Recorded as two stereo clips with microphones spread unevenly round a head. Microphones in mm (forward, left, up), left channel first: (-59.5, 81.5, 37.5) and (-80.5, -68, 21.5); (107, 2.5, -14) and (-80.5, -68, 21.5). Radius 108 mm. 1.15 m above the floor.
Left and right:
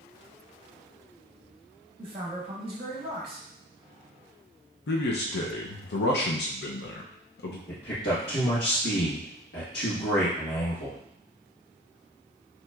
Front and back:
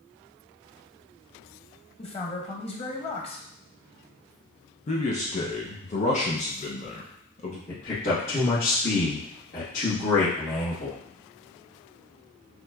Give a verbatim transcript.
We found her upon these very rocks. Previous day, the Russians have been there. Oh. It picked up too much speed at too great an angle.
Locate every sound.
2.0 s a man speaking: 40° right, 1.0 m
4.9 s a man speaking: 80° left, 0.5 m
7.7 s a man speaking: 70° left, 1.4 m